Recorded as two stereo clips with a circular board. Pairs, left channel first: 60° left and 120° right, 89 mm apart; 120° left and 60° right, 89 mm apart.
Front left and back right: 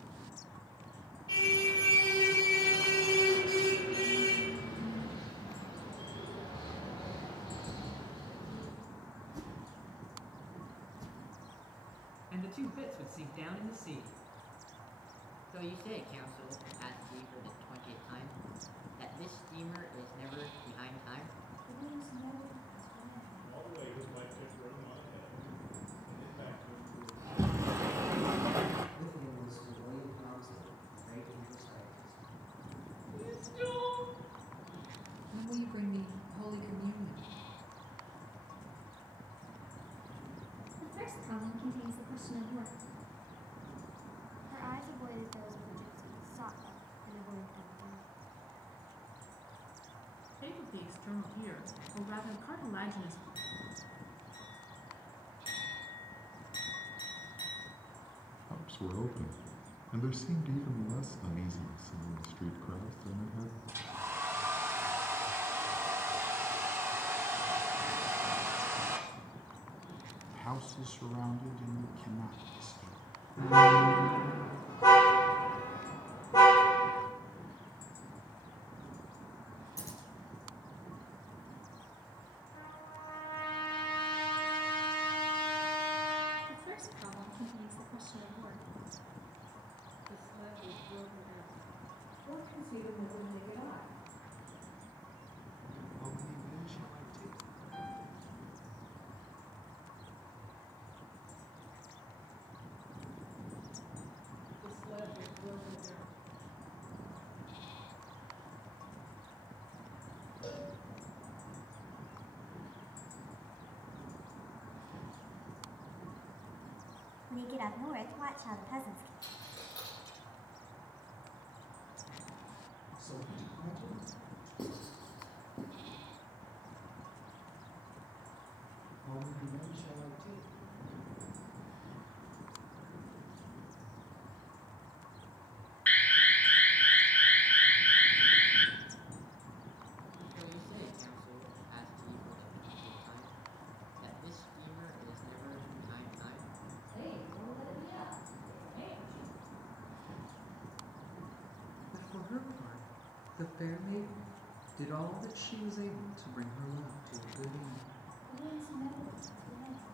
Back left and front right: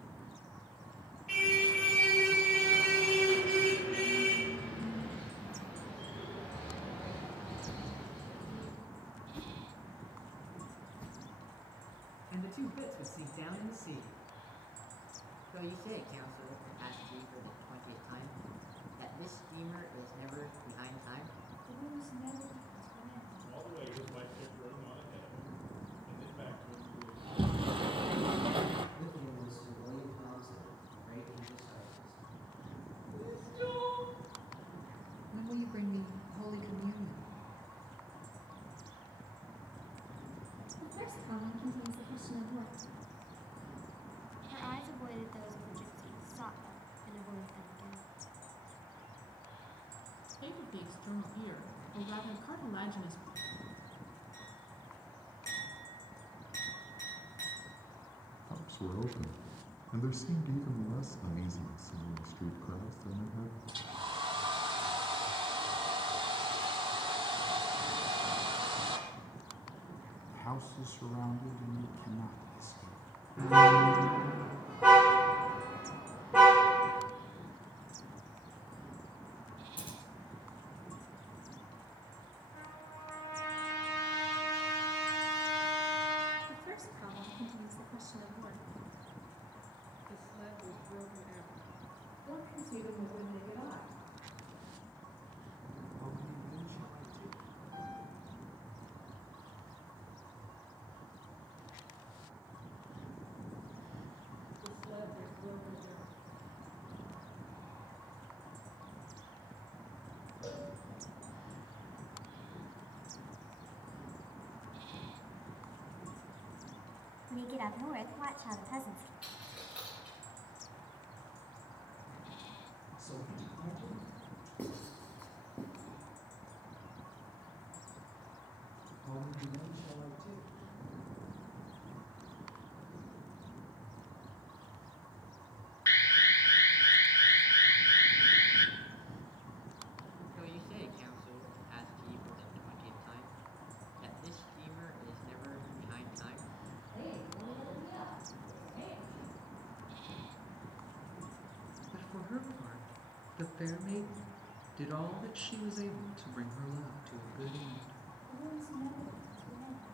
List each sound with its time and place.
1.3 s a car horn: 30° left, 9 m; by 8.7 s 55° left, 14.5 m
7.7 s a whoosh: 165° right, 1.7 m
12.3 s a man speaking: 165° left, 1.7 m
15.5 s a man speaking: 10° right, 2.0 m
21.7 s a woman speaking: 35° left, 5 m
23.4 s a man speaking: 35° left, 5.5 m
27.2 s a sliding door: 65° right, 1.5 m
28.9 s a man speaking: 95° left, 8 m
33.1 s crying: 35° right, 4 m
35.3 s a woman speaking: 105° right, 3 m
40.8 s a woman speaking: 70° right, 3 m
44.5 s a woman speaking: 150° right, 1.3 m
50.4 s a woman speaking: 115° left, 2 m
53.4 s a clink: 70° left, 7.5 m
58.5 s a man speaking: 125° left, 1.5 m
63.7 s a hair dryer: 60° right, 6 m
70.3 s a man speaking: 135° left, 1.2 m
73.4 s a car horn: 15° left, 5.5 m
79.8 s scissors: 110° left, 4 m
82.5 s a trumpet: 75° left, 8 m
86.5 s a woman speaking: 105° right, 2.5 m
90.1 s a woman speaking: 155° right, 3.5 m
92.2 s a woman speaking: 60° left, 9.5 m
96.0 s a man speaking: 25° right, 1.8 m
97.7 s a piano: 20° right, 4.5 m
104.6 s a woman speaking: 35° right, 5.5 m
110.4 s a cowbell: 70° left, 4 m
117.3 s a woman speaking: 95° right, 1.3 m
119.2 s a dropped coin: 25° left, 8.5 m
123.0 s a woman speaking: 65° left, 9 m
124.6 s writing: 50° left, 4.5 m
129.1 s a man speaking: 70° left, 5.5 m
135.9 s an alarm: 115° left, 0.8 m
140.4 s a man speaking: 135° right, 2 m
146.9 s a woman speaking: 60° left, 6.5 m
151.9 s a woman speaking: 15° left, 2.5 m
158.3 s a woman speaking: 5° right, 5.5 m